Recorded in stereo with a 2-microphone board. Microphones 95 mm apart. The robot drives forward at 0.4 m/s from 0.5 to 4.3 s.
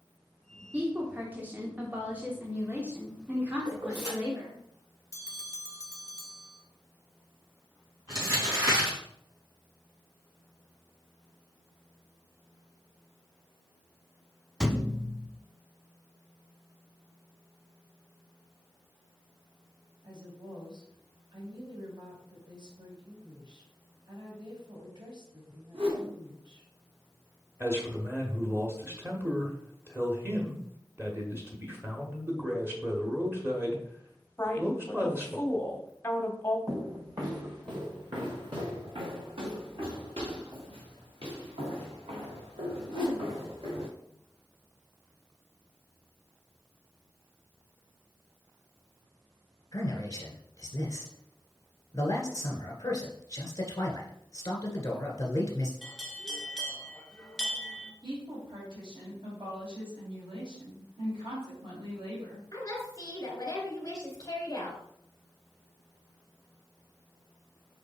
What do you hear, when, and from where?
0.7 s a woman speaking: 20° right (ahead or behind), 1.2 m; by 4.6 s 15° right (ahead or behind), 1.6 m
3.6 s keys jangling: 45° right (ahead or behind), 3 m; by 4.2 s 40° right (ahead or behind), 3 m
5.1 s a bell: 30° left (ahead or behind), 1.4 m
8.1 s crumpling: 35° right (ahead or behind), 4 m
14.6 s a thud: 5° left (ahead or behind), 0.7 m
20.0 s a woman speaking: 55° right (ahead or behind), 2.5 m
25.7 s a whoosh: 75° right (ahead or behind), 1.7 m
27.6 s a man speaking: 25° right (ahead or behind), 1.3 m
34.4 s a woman speaking: 20° left (ahead or behind), 1.1 m
36.7 s footsteps: 35° right (ahead or behind), 1.8 m; by 43.9 s 85° right, 5 m
42.9 s a whoosh: 60° right (ahead or behind), 3 m
49.7 s a man speaking: 35° left (ahead or behind), 1.9 m
55.8 s a bell: 5° left (ahead or behind), 0.8 m
58.0 s a woman speaking: 65° right (ahead or behind), 3 m
62.5 s a woman speaking: 35° left (ahead or behind), 2.5 m